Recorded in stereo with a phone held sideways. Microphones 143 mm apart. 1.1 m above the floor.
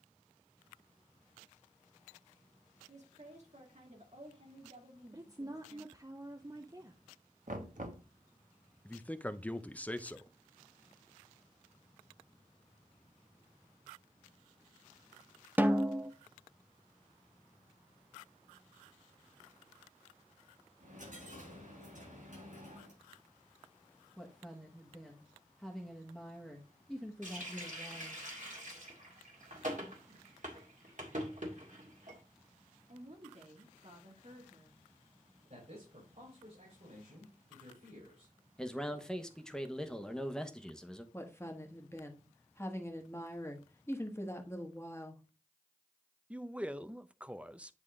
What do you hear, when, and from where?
2.9 s a woman speaking: 55° right (ahead or behind), 2.5 m
5.1 s a woman speaking: 25° right (ahead or behind), 0.6 m
7.5 s knocking: 65° right (ahead or behind), 1.0 m
8.8 s a man speaking: 10° left (ahead or behind), 0.6 m
15.6 s a snare drum: 10° right (ahead or behind), 0.6 m
20.8 s a dropped coin: 65° right (ahead or behind), 6 m
24.2 s a woman speaking: 5° left (ahead or behind), 1.2 m
27.2 s a running tap: 60° right (ahead or behind), 2 m
32.9 s a woman speaking: 55° right (ahead or behind), 1.9 m
35.5 s a man speaking: 60° right (ahead or behind), 4 m
38.6 s a man speaking: 5° left (ahead or behind), 1.0 m
41.1 s a woman speaking: 20° left (ahead or behind), 1.3 m
46.3 s a man speaking: 10° right (ahead or behind), 0.5 m